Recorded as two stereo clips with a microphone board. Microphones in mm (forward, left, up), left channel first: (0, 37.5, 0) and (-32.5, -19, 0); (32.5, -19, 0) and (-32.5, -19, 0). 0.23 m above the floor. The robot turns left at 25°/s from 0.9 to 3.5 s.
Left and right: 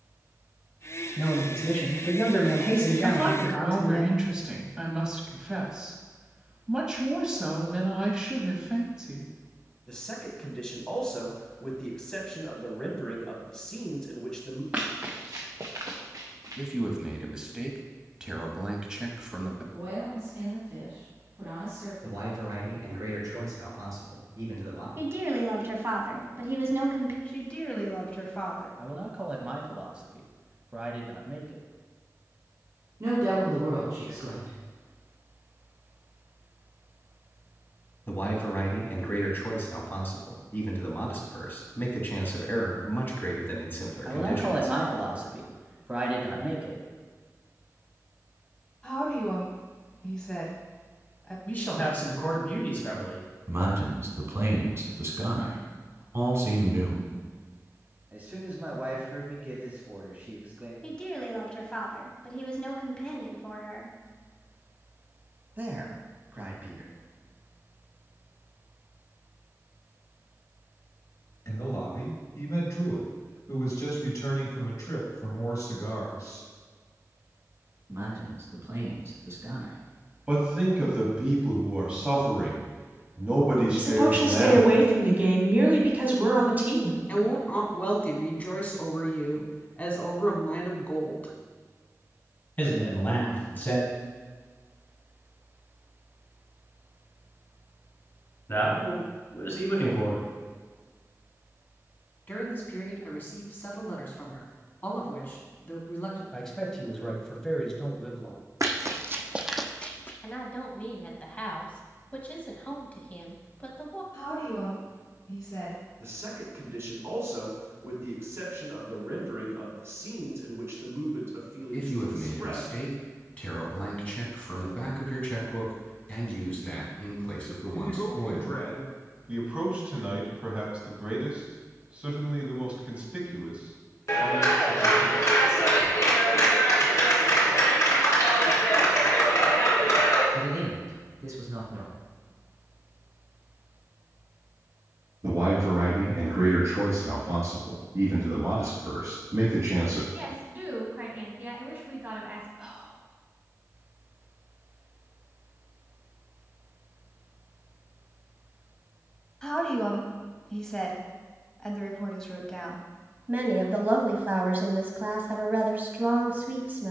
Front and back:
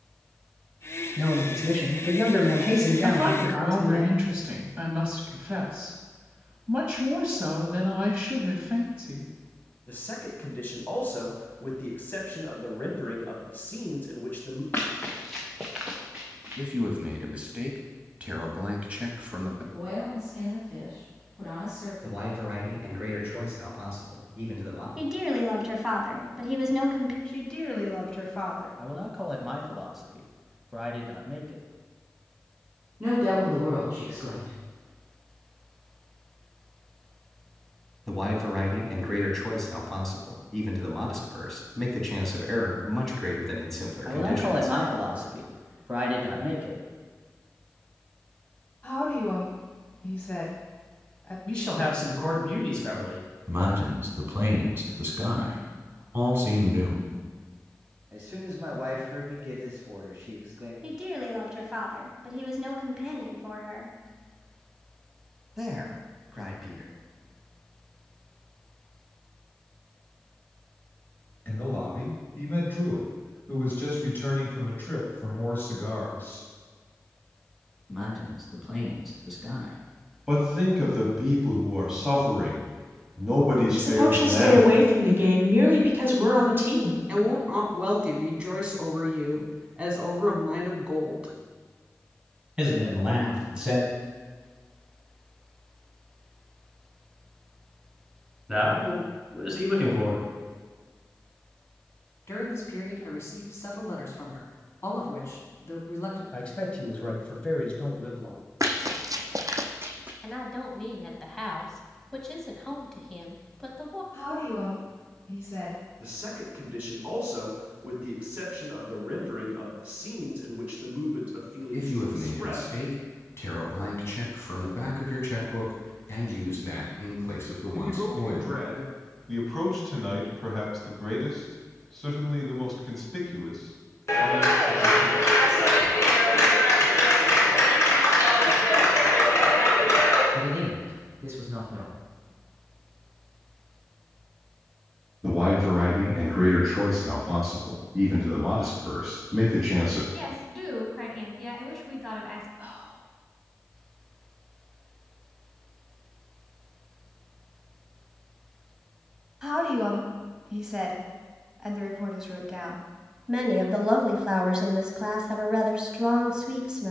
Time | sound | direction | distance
1.2 | a man speaking | 115° left | 1.1 m
3.0 | a woman speaking | 170° right | 0.9 m
9.9 | a man speaking | 5° right | 1.3 m
14.7 | running footsteps | 55° right | 1.5 m
16.6 | a man speaking | straight behind | 1.0 m
19.7 | a woman speaking | 105° right | 2 m
22.0 | a man speaking | 115° right | 3 m
25.0 | a woman speaking | 100° right | 1.3 m
27.2 | a woman speaking | 45° left | 0.9 m
28.8 | a man speaking | 105° right | 1.0 m
33.0 | a woman speaking | 115° right | 1.9 m
38.1 | a man speaking | 85° left | 1.5 m
44.0 | a man speaking | 155° right | 1.4 m
48.8 | a woman speaking | 10° right | 1.1 m
51.5 | a man speaking | 55° left | 1.8 m
53.5 | a man speaking | 140° right | 1.7 m
58.1 | a man speaking | 150° right | 1.3 m
60.8 | a woman speaking | 110° left | 1.4 m
65.6 | a man speaking | 100° right | 1.4 m
71.5 | a man speaking | 55° left | 2.5 m
77.9 | a man speaking | 90° right | 2.5 m
80.3 | a man speaking | 125° right | 1.6 m
83.7 | a woman speaking | 165° right | 1.4 m
87.1 | a woman speaking | 115° left | 1.6 m
92.6 | a man speaking | 105° left | 2 m
98.5 | a man speaking | 95° left | 2.5 m
102.3 | a man speaking | 15° left | 1.8 m
106.3 | a man speaking | straight ahead | 1.2 m
108.6 | running footsteps | 145° right | 1.0 m
110.2 | a woman speaking | 75° left | 1.1 m
114.1 | a woman speaking | 35° left | 3 m
116.0 | a man speaking | 125° right | 2 m
121.7 | a man speaking | straight ahead | 2 m
127.7 | a man speaking | 90° left | 2 m
129.3 | a man speaking | 85° right | 1.6 m
134.1 | a clap | 30° left | 2 m
140.3 | a man speaking | 135° right | 2.5 m
145.2 | a man speaking | 90° right | 2.5 m
150.1 | a woman speaking | 85° right | 1.6 m
152.6 | whispering | straight behind | 1.1 m
159.4 | a woman speaking | 120° left | 1.1 m
163.3 | a woman speaking | 120° right | 1.1 m